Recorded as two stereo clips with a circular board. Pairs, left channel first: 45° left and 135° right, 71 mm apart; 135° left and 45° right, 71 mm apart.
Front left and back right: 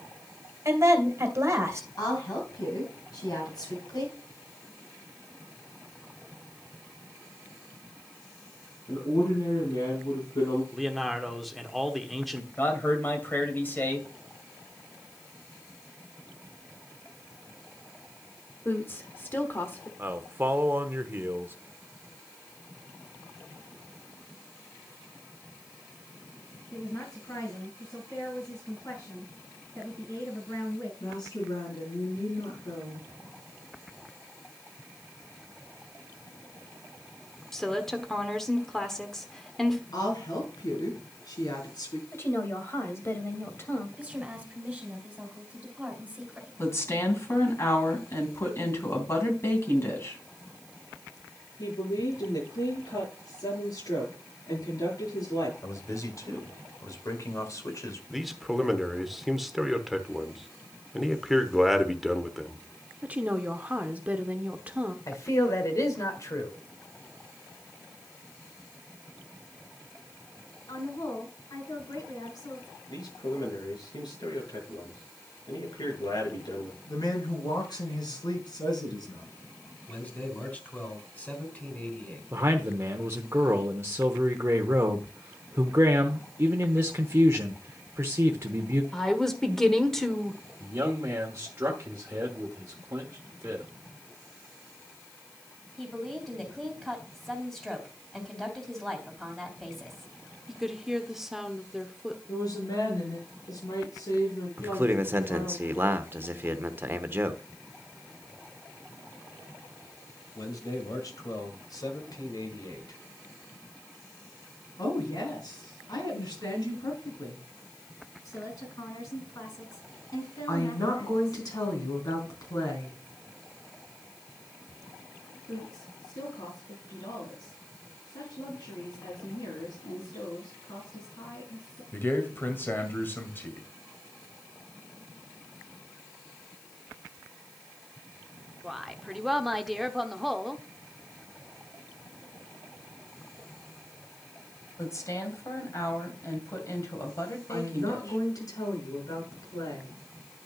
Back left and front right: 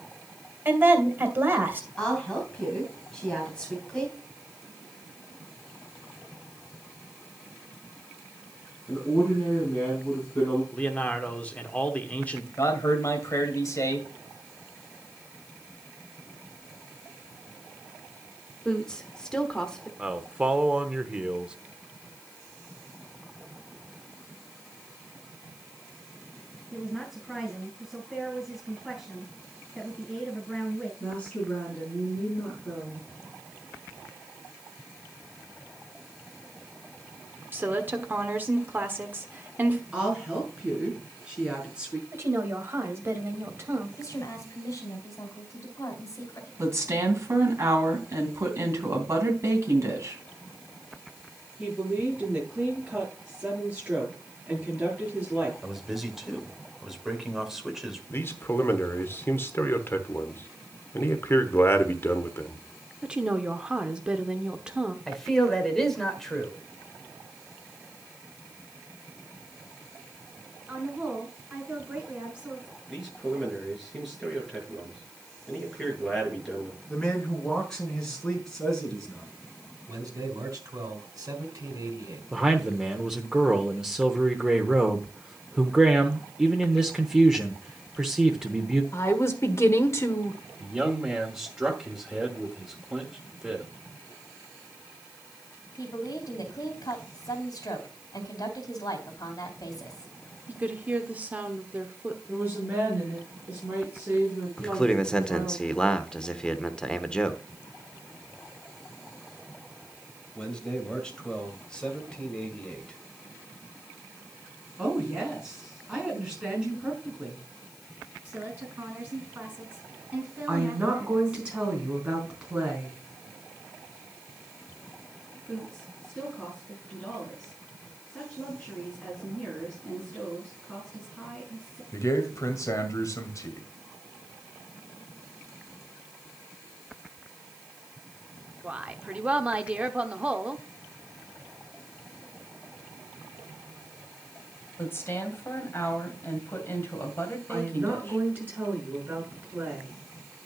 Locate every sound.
0.7 s a woman speaking: 95° right, 2.5 m
2.0 s a woman speaking: 55° left, 3.5 m
8.9 s a man speaking: 60° left, 4 m
10.7 s a man speaking: 135° left, 1.1 m
12.6 s a man speaking: 105° left, 2 m
18.6 s a woman speaking: 65° left, 1.3 m
20.0 s a man speaking: 110° right, 0.9 m
26.7 s a woman speaking: 40° left, 3.5 m
31.0 s a woman speaking: 65° left, 4 m
37.5 s a woman speaking: 30° right, 1.3 m
39.9 s a woman speaking: 30° left, 5 m
42.1 s a woman speaking: straight ahead, 2 m
44.0 s a woman speaking: 160° left, 2.5 m
46.6 s a woman speaking: straight ahead, 3 m
51.6 s a woman speaking: 25° left, 7.5 m
55.6 s a man speaking: 35° left, 2 m
58.1 s a man speaking: 140° left, 1.1 m
63.0 s a woman speaking: 100° right, 0.9 m
65.1 s a man speaking: 50° left, 1.8 m
70.7 s a woman speaking: 30° left, 5 m
72.9 s a man speaking: 45° left, 6.5 m
76.9 s a man speaking: 50° left, 4.5 m
79.9 s a man speaking: 20° right, 3 m
82.3 s a man speaking: 120° right, 0.9 m
88.9 s a woman speaking: 125° left, 1.3 m
90.6 s a man speaking: 115° right, 1.5 m
95.8 s a woman speaking: 130° left, 3 m
100.5 s a woman speaking: 55° right, 1.0 m
102.3 s a woman speaking: 20° left, 6 m
104.6 s a man speaking: 155° right, 0.8 m
110.3 s a man speaking: 60° left, 2.5 m
114.8 s a woman speaking: 35° left, 5.5 m
118.2 s a woman speaking: 20° left, 5 m
120.5 s a woman speaking: 25° left, 4 m
125.5 s a woman speaking: 50° left, 6 m
131.9 s a man speaking: 100° left, 1.7 m
138.6 s a woman speaking: 50° right, 0.8 m
144.8 s a woman speaking: 85° left, 2.5 m
147.5 s a woman speaking: 20° left, 6.5 m